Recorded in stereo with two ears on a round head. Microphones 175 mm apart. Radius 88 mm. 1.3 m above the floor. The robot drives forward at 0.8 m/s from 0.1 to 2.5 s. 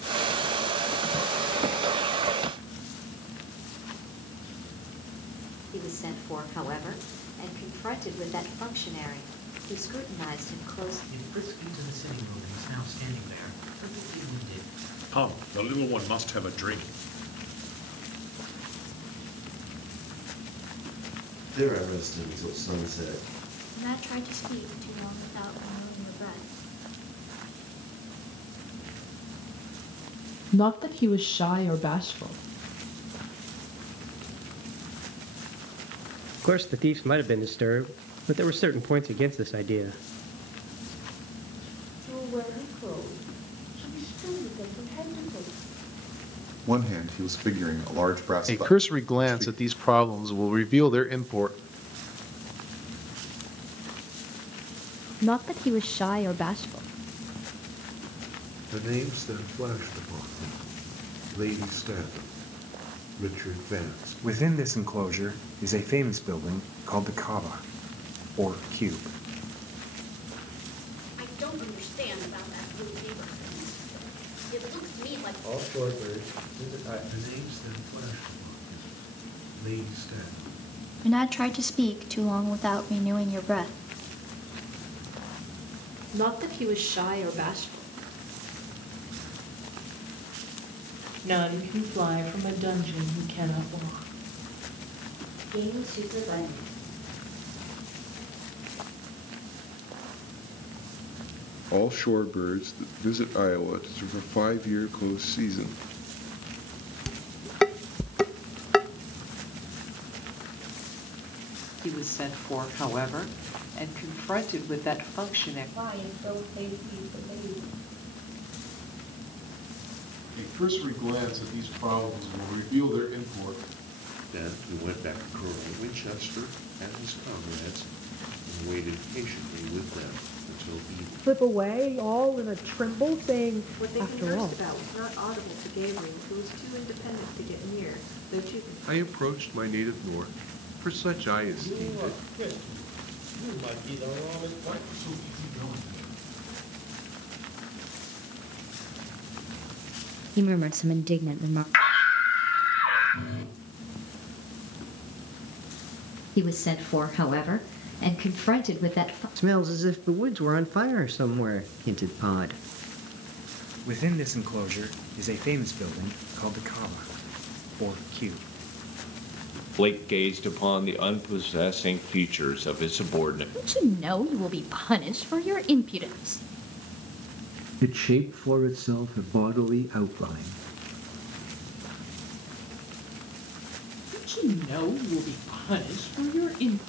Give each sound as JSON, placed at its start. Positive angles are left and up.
{"t": 5.7, "sound": "a woman speaking", "side_deg": 15, "distance_m": 3.5}
{"t": 11.1, "sound": "a man speaking", "side_deg": -85, "distance_m": 6.0}
{"t": 15.1, "sound": "a man speaking", "side_deg": 70, "distance_m": 2.5}
{"t": 21.6, "sound": "a man speaking", "side_deg": -60, "distance_m": 8.5}
{"t": 23.8, "sound": "a woman speaking", "side_deg": 75, "distance_m": 4.0}
{"t": 30.5, "sound": "a woman speaking", "side_deg": 25, "distance_m": 1.5}
{"t": 36.4, "sound": "a man speaking", "side_deg": -60, "distance_m": 0.6}
{"t": 42.0, "sound": "a woman speaking", "side_deg": 0, "distance_m": 4.5}
{"t": 46.7, "sound": "a man speaking", "side_deg": -15, "distance_m": 3.0}
{"t": 48.5, "sound": "a man speaking", "side_deg": 0, "distance_m": 0.7}
{"t": 55.2, "sound": "a woman speaking", "side_deg": 5, "distance_m": 0.7}
{"t": 58.7, "sound": "a man speaking", "side_deg": -15, "distance_m": 3.0}
{"t": 64.2, "sound": "a man speaking", "side_deg": -15, "distance_m": 1.9}
{"t": 71.2, "sound": "a woman speaking", "side_deg": 45, "distance_m": 6.5}
{"t": 75.4, "sound": "a man speaking", "side_deg": -10, "distance_m": 5.0}
{"t": 77.1, "sound": "a man speaking", "side_deg": -85, "distance_m": 6.5}
{"t": 81.0, "sound": "a woman speaking", "side_deg": 0, "distance_m": 2.0}
{"t": 86.1, "sound": "a woman speaking", "side_deg": -45, "distance_m": 4.0}
{"t": 91.2, "sound": "a woman speaking", "side_deg": -40, "distance_m": 4.5}
{"t": 95.5, "sound": "a woman speaking", "side_deg": -60, "distance_m": 7.0}
{"t": 101.7, "sound": "a man speaking", "side_deg": 50, "distance_m": 1.6}
{"t": 107.1, "sound": "dishes clattering", "side_deg": 5, "distance_m": 0.6}
{"t": 111.8, "sound": "a woman speaking", "side_deg": 10, "distance_m": 3.0}
{"t": 115.8, "sound": "a woman speaking", "side_deg": -25, "distance_m": 7.0}
{"t": 120.4, "sound": "a man speaking", "side_deg": -25, "distance_m": 10.0}
{"t": 124.3, "sound": "a man speaking", "side_deg": -45, "distance_m": 3.5}
{"t": 131.3, "sound": "a woman speaking", "side_deg": -10, "distance_m": 1.1}
{"t": 133.8, "sound": "a woman speaking", "side_deg": 70, "distance_m": 3.5}
{"t": 138.9, "sound": "a man speaking", "side_deg": -70, "distance_m": 1.6}
{"t": 141.6, "sound": "a man speaking", "side_deg": -35, "distance_m": 4.5}
{"t": 144.6, "sound": "a man speaking", "side_deg": -45, "distance_m": 8.0}
{"t": 150.4, "sound": "a woman speaking", "side_deg": -40, "distance_m": 1.1}
{"t": 151.7, "sound": "a scream", "side_deg": 70, "distance_m": 4.5}
{"t": 156.4, "sound": "a woman speaking", "side_deg": 60, "distance_m": 2.0}
{"t": 159.4, "sound": "a man speaking", "side_deg": -65, "distance_m": 1.1}
{"t": 163.8, "sound": "a man speaking", "side_deg": -55, "distance_m": 1.6}
{"t": 169.8, "sound": "a man speaking", "side_deg": 35, "distance_m": 1.9}
{"t": 173.6, "sound": "a woman speaking", "side_deg": -5, "distance_m": 2.0}
{"t": 177.8, "sound": "a man speaking", "side_deg": -80, "distance_m": 1.3}
{"t": 184.1, "sound": "a woman speaking", "side_deg": 35, "distance_m": 3.0}